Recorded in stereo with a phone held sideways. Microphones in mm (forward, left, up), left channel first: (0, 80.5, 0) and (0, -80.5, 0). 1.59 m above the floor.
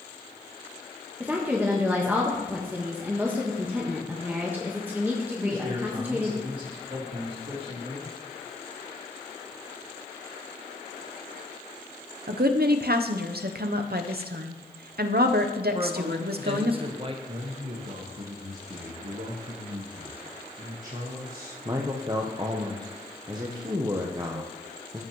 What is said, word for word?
The factor that underlies all the complexities and most of the contentment of marriage is its unique degree of concentrated... A good many passengers had come up by this time, and Robert, the deck steward, was going up... Michael felt almost as if he were a god.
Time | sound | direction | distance
1.2 | a woman speaking | 10° right (ahead or behind) | 1.2 m
5.3 | a man speaking | 45° right (ahead or behind) | 3 m
12.3 | a woman speaking | 80° right | 0.7 m
15.7 | a man speaking | 35° right (ahead or behind) | 1.0 m
17.3 | a man speaking | 60° right (ahead or behind) | 1.2 m
21.6 | a man speaking | 25° right (ahead or behind) | 0.7 m